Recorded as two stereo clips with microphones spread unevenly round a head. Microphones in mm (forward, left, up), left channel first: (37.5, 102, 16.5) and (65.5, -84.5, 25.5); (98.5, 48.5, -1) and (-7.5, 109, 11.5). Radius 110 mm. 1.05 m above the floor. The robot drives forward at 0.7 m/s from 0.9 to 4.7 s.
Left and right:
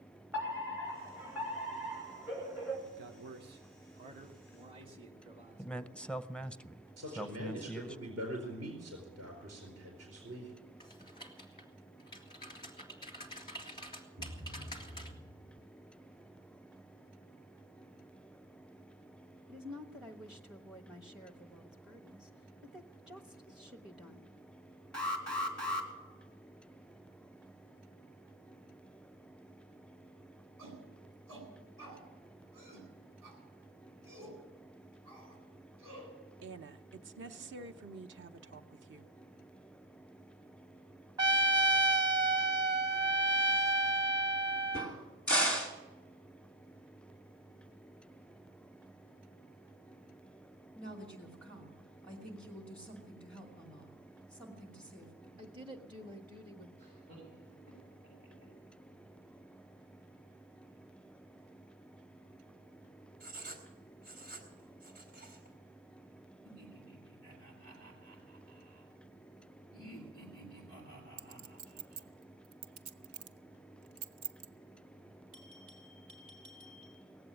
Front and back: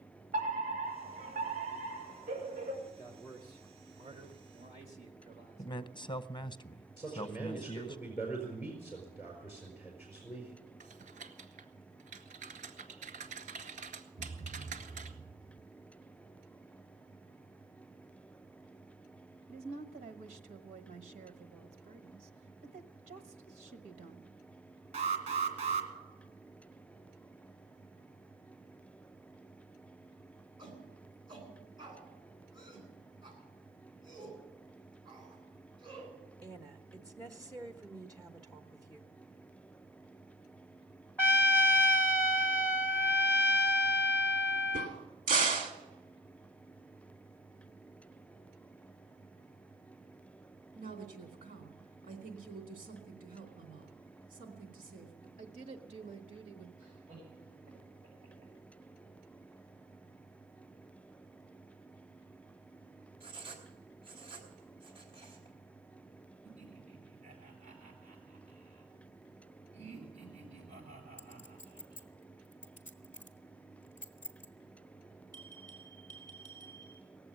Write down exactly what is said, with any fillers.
Got worse, harder, more icy in Carolina. It meant self-mastery. Such a manuscript would be better than meat, said the doctor sententiously. It is not that I wish to avoid my share of the world's burdens, but that justice should be done. Anna, it's necessary for me to have a talk with you. Now that you have come, I think you will do something to help Mama. Something to save me. I didn't do my duty when...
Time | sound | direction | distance
0.3 | a fire alarm | 160° right | 4.5 m
2.9 | a man speaking | 90° right | 0.8 m
5.6 | a man speaking | 15° left | 0.6 m
7.0 | a man speaking | 95° right | 4.5 m
10.8 | typing on a keyboard | 165° left | 1.5 m
14.2 | a thud | 140° right | 5.5 m
19.5 | a woman speaking | 170° right | 1.0 m
24.9 | an alarm | straight behind | 2 m
30.6 | a shout | 115° right | 9.5 m
36.4 | a woman speaking | 110° right | 0.8 m
41.2 | a trumpet | 100° right | 0.8 m
44.7 | a crack | 175° right | 2.5 m
50.8 | a woman speaking | 175° right | 2.5 m
55.4 | a woman speaking | 155° right | 1.2 m
56.8 | laughter | 130° right | 6.5 m
63.2 | writing | 135° right | 3 m
66.4 | laughter | 145° right | 8.5 m
71.2 | a clink | 80° right | 0.9 m
75.3 | a bell | 110° right | 3.5 m